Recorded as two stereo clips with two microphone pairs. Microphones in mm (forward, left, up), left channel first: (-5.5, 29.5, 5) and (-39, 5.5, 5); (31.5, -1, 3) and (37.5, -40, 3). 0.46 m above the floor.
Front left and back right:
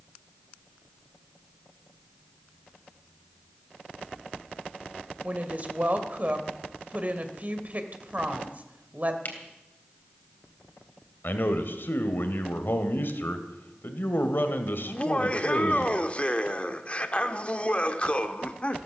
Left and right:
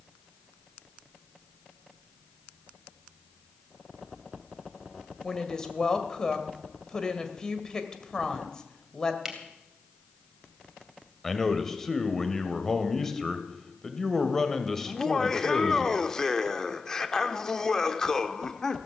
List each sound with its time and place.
5.2 s a woman speaking: 170° left, 1.8 m
9.2 s a camera shutter: straight ahead, 3 m
11.2 s a man speaking: 20° left, 1.8 m
14.9 s laughter: 30° left, 1.0 m